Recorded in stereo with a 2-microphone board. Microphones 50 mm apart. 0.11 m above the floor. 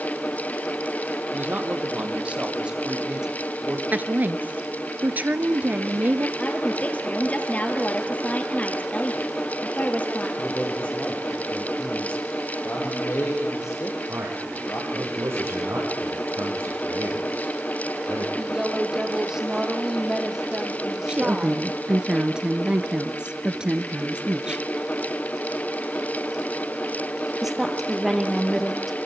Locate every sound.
1.3 s a man speaking: 35° right (ahead or behind), 3.5 m; by 3.8 s 10° right (ahead or behind), 6 m
3.9 s a woman speaking: 35° right (ahead or behind), 1.6 m
6.4 s a woman speaking: 30° left (ahead or behind), 2.5 m
10.4 s a man speaking: 25° left (ahead or behind), 5 m
12.6 s a man speaking: 70° left (ahead or behind), 5.5 m
14.1 s a man speaking: 55° right (ahead or behind), 7.5 m
18.4 s a woman speaking: 10° right (ahead or behind), 4 m
21.1 s a woman speaking: 15° right (ahead or behind), 1.6 m
27.4 s a woman speaking: 5° right (ahead or behind), 2.5 m